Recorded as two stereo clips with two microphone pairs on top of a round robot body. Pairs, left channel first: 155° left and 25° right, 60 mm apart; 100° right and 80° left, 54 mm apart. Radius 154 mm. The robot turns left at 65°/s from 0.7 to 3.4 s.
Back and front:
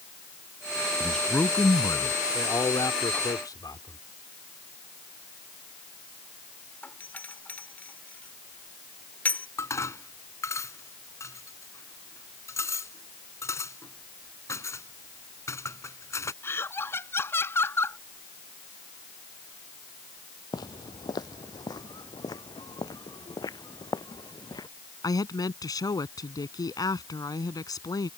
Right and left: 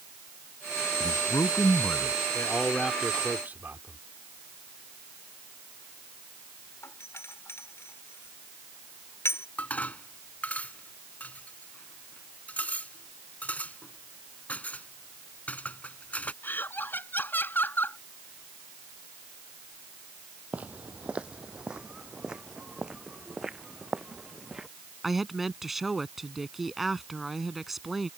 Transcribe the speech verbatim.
It is broken by the... They all wrap their cloaks about them. I had meant to show it to Dickie after I had explained.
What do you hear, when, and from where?
1.0 s a man speaking: 115° right; by 2.2 s 165° left
2.4 s a man speaking: 155° right; by 4.0 s 140° left
6.8 s a doorbell: 140° right
9.6 s dishes clattering: 165° right
16.4 s laughter: 155° right
20.5 s footsteps: 145° left; by 24.7 s 160° left
25.0 s a woman speaking: 165° left